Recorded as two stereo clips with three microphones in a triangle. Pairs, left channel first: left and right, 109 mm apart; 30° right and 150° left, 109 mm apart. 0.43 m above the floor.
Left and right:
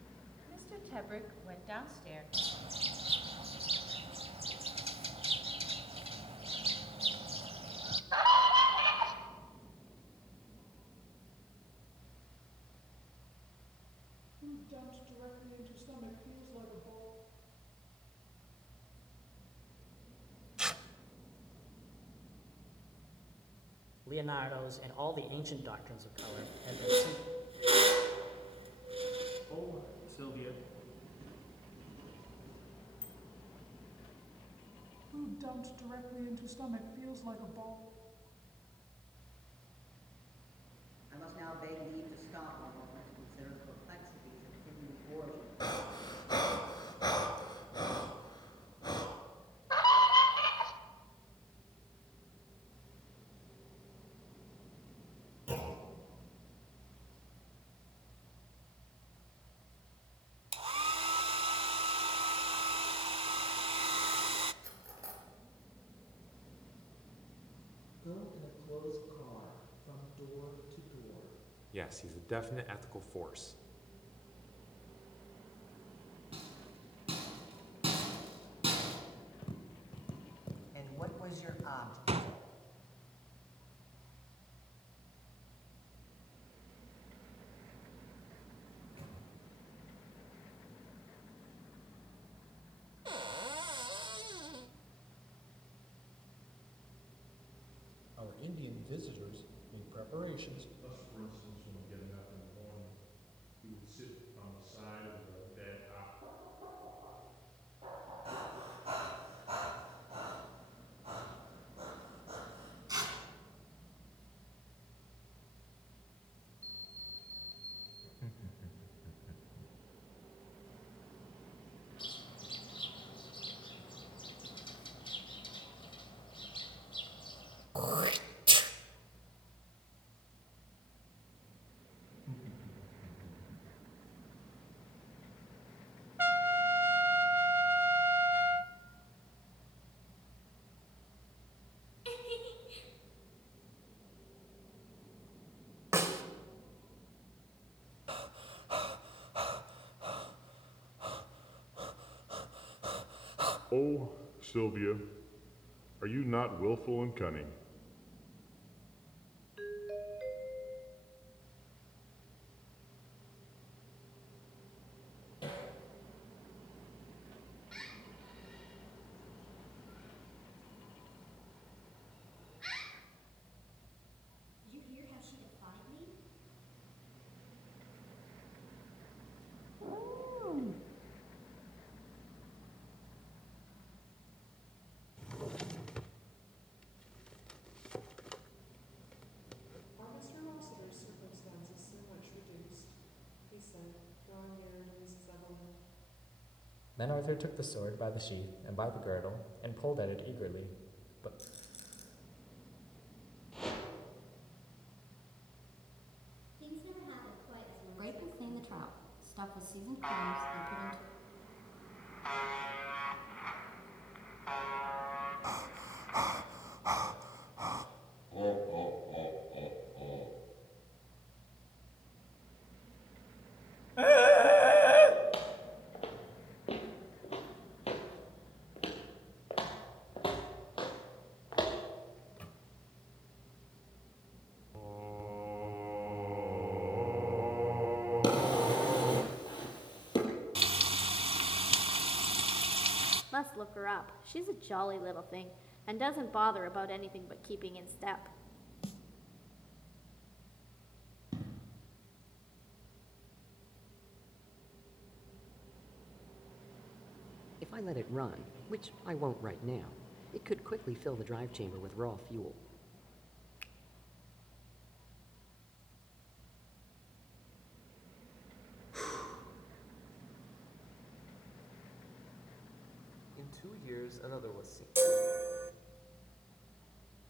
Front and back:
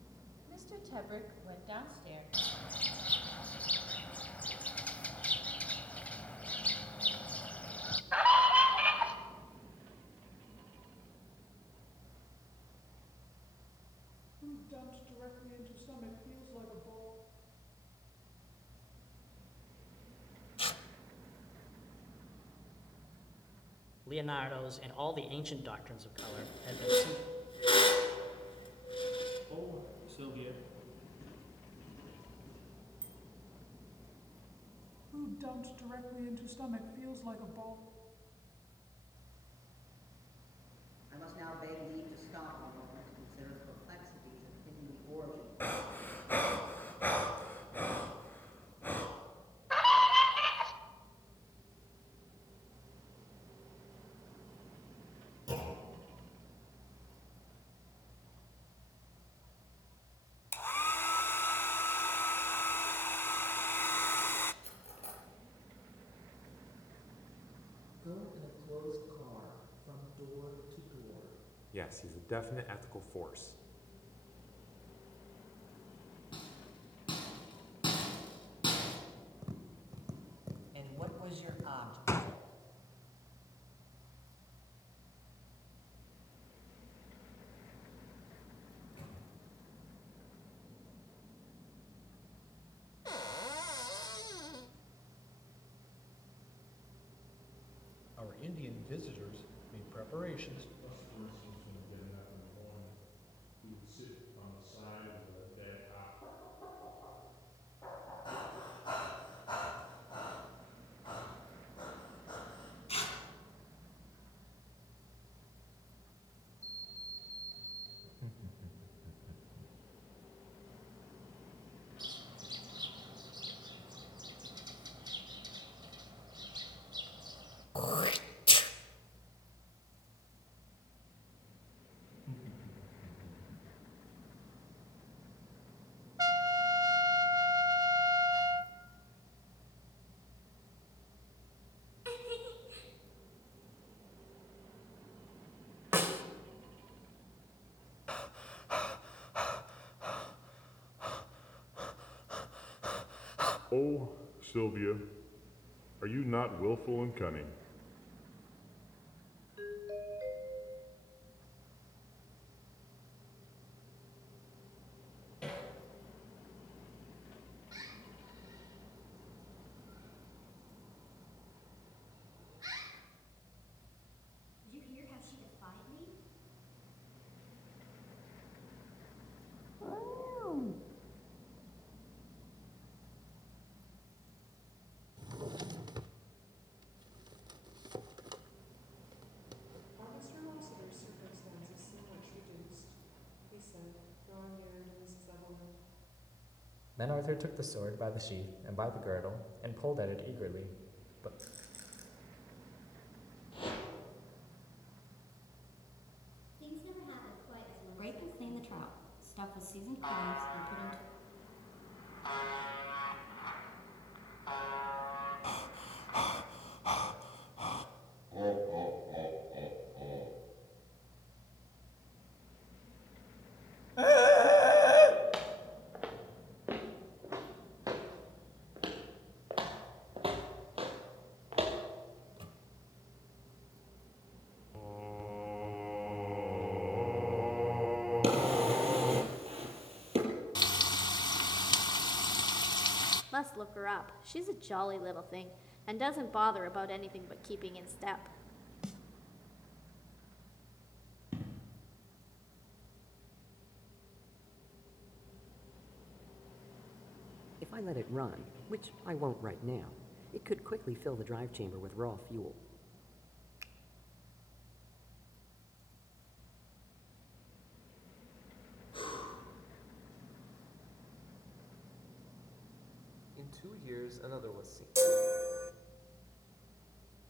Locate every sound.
0.5 s a woman speaking: 155° right, 1.9 m; by 2.2 s 170° left, 2.5 m
2.3 s a bird: 105° right, 0.9 m
8.1 s a scream: 135° right, 3 m
14.4 s a woman speaking: 105° right, 8 m
20.6 s tearing paper: 5° right, 0.8 m
24.1 s a man speaking: 125° right, 1.5 m
26.2 s a squeak: 65° right, 2.5 m
29.5 s a man speaking: 150° left, 4.5 m
31.0 s writing: 85° right, 10 m
33.0 s a bicycle bell: 60° right, 2 m
35.1 s a woman speaking: 145° right, 3 m
41.1 s a man speaking: 150° right, 7 m
45.6 s breathing: 40° left, 2.5 m
49.7 s a scream: 55° left, 1.9 m
55.5 s a clunk: 160° right, 6 m
60.5 s a hair dryer: 100° right, 0.6 m
64.6 s cutlery clinking: 30° right, 5.5 m
68.0 s a woman speaking: 105° left, 8 m
71.7 s a man speaking: 5° right, 1.2 m
76.3 s a rattle: 70° right, 4.5 m
79.4 s tapping: 105° left, 2.0 m
80.7 s a man speaking: 145° left, 3 m
82.1 s a gunshot: 95° right, 0.8 m
88.7 s a microwave: 65° right, 6 m
93.0 s a cupboard door: 70° right, 0.8 m
98.2 s a man speaking: 105° right, 2.5 m
100.8 s a man speaking: 10° right, 7.5 m
106.2 s knocking: 90° right, 9.5 m
108.2 s breathing: 75° right, 7 m
112.9 s tearing paper: 40° right, 4 m
116.6 s an alarm clock: 150° right, 4.5 m
118.0 s laughter: 145° left, 1.5 m
122.0 s a bird: 115° left, 1.9 m
127.8 s throat clearing: 60° right, 0.9 m
132.1 s laughter: 35° right, 5.5 m
136.2 s a trumpet: 155° right, 0.7 m
142.1 s a giggle: 85° left, 3 m
145.9 s a snare drum: 145° right, 1.9 m
148.1 s breathing: 110° right, 0.7 m
153.7 s a man speaking: 20° left, 0.8 m
159.6 s a doorbell: 170° right, 2.5 m
165.4 s hammering: 50° left, 7 m
167.7 s a bird: 170° left, 1.6 m
174.6 s a woman speaking: 100° right, 5 m
179.8 s a cat meowing: 105° right, 1.1 m
185.2 s a drawer: 170° left, 0.6 m
190.0 s a woman speaking: 120° left, 7.5 m
197.0 s a man speaking: 110° left, 1.9 m
201.4 s a rattle: 85° left, 4 m
203.5 s a whoosh: 5° left, 6 m
206.6 s a woman speaking: 60° right, 7.5 m
208.0 s a woman speaking: 45° right, 3.5 m
210.0 s a buzzer: 10° left, 3 m
215.4 s breathing: 30° right, 1.0 m
218.3 s laughter: 105° left, 3.5 m
224.0 s a scream: 20° left, 2 m
225.3 s footsteps: 65° left, 3.5 m; by 231.8 s 135° left, 4 m
232.2 s a microwave: 165° left, 1.6 m
234.7 s singing: 130° right, 0.6 m
238.2 s a drawer: 135° left, 4 m
240.6 s frying: 75° right, 0.6 m
243.3 s a woman speaking: 40° left, 0.7 m
248.8 s a snare drum: 65° left, 1.0 m
251.3 s an explosion: 140° right, 2 m
257.6 s a man speaking: 165° right, 0.8 m
263.6 s a finger snap: 140° left, 0.7 m
268.9 s breathing: 5° left, 2.5 m
273.4 s a man speaking: 125° left, 1.6 m
274.9 s a chime: 150° right, 1.1 m